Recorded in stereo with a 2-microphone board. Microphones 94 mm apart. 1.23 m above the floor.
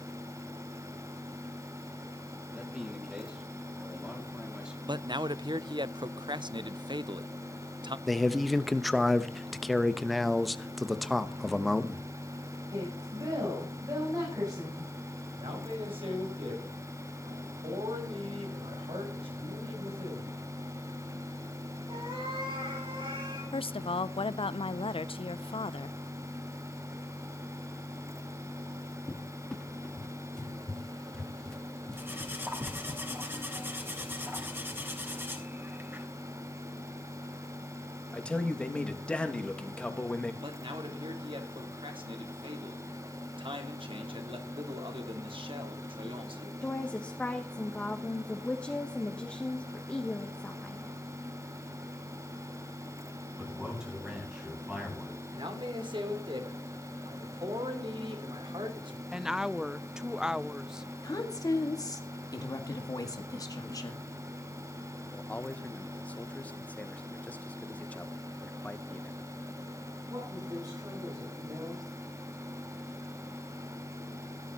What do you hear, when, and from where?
2.5 s a man speaking: 10° right (ahead or behind), 3.5 m
4.9 s a man speaking: 55° right (ahead or behind), 0.6 m
8.1 s a man speaking: centre (ahead or behind), 1.0 m
12.7 s a woman speaking: 50° right (ahead or behind), 8 m
15.3 s a man speaking: 75° right (ahead or behind), 6 m
21.9 s a cat meowing: 65° right (ahead or behind), 10 m
23.5 s a woman speaking: 75° left (ahead or behind), 0.6 m
29.1 s a cupboard door: 5° left (ahead or behind), 1.4 m
32.0 s cutlery clinking: 25° right (ahead or behind), 3 m
38.1 s a man speaking: 10° left (ahead or behind), 2 m
40.4 s a man speaking: 65° right (ahead or behind), 3.5 m
46.6 s a woman speaking: 10° left (ahead or behind), 1.6 m
53.4 s a man speaking: 10° right (ahead or behind), 8 m
55.3 s a man speaking: 60° right (ahead or behind), 3 m
59.1 s a woman speaking: 5° right (ahead or behind), 0.5 m
61.0 s a woman speaking: 40° left (ahead or behind), 1.9 m
65.0 s a man speaking: 15° left (ahead or behind), 1.5 m
70.1 s a woman speaking: 45° right (ahead or behind), 9.5 m